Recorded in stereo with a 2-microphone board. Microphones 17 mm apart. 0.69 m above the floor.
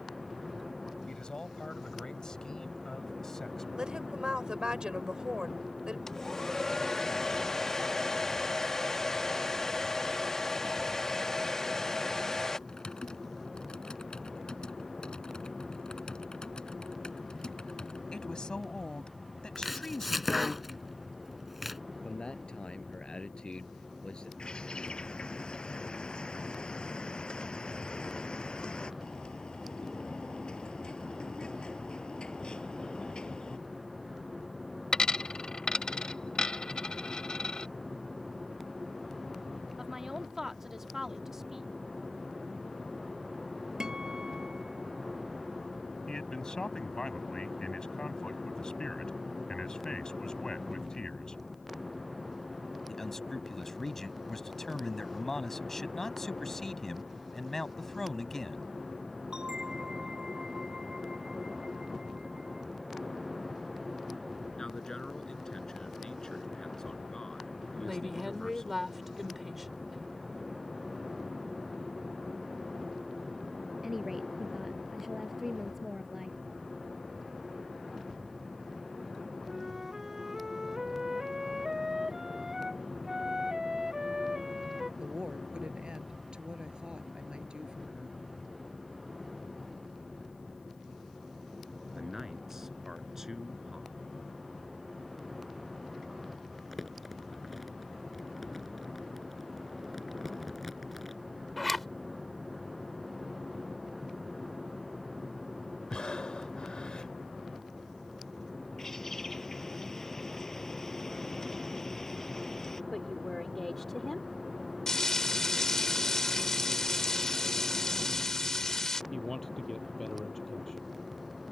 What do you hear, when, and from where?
1.1 s a man speaking: 70° left (ahead or behind); by 3.7 s 30° left (ahead or behind)
3.8 s a woman speaking: 70° right (ahead or behind)
6.1 s a hair dryer: 35° left (ahead or behind)
12.7 s typing on a keyboard: 70° left (ahead or behind)
18.1 s a woman speaking: 65° left (ahead or behind)
19.6 s chopping: 10° right (ahead or behind)
22.0 s a man speaking: 85° left
24.4 s a bird: 85° left
29.0 s a bird: 80° left
34.9 s a dropped coin: 65° left (ahead or behind)
39.8 s a woman speaking: 25° right (ahead or behind)
43.8 s a guitar: 50° right (ahead or behind)
46.1 s a man speaking: 55° left (ahead or behind)
52.9 s a man speaking: 25° left (ahead or behind)
59.3 s a bell: 65° right (ahead or behind)
64.6 s a man speaking: 45° left (ahead or behind)
67.8 s a woman speaking: 10° right (ahead or behind)
73.8 s a woman speaking: 15° right (ahead or behind)
79.5 s a flute: 30° right (ahead or behind)
85.0 s a woman speaking: 85° right
92.0 s a man speaking: 25° right (ahead or behind)
96.6 s crumpling: 5° left (ahead or behind)
101.6 s a zipper: 5° left (ahead or behind)
105.9 s breathing: 75° left (ahead or behind)
108.8 s a bird: 30° left (ahead or behind)
112.9 s a woman speaking: 20° left (ahead or behind)
114.9 s frying: 35° left (ahead or behind)
119.1 s a man speaking: 25° left (ahead or behind)